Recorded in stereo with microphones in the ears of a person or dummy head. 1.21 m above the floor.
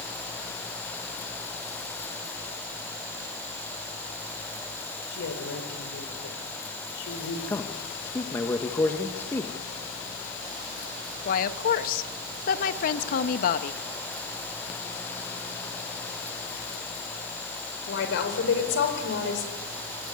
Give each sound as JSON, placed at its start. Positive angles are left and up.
{"t": 5.1, "sound": "a man speaking", "side_deg": 75, "distance_m": 4.5}
{"t": 7.5, "sound": "a man speaking", "side_deg": 10, "distance_m": 1.5}
{"t": 11.2, "sound": "a woman speaking", "side_deg": 50, "distance_m": 1.2}
{"t": 17.9, "sound": "a woman speaking", "side_deg": 70, "distance_m": 4.5}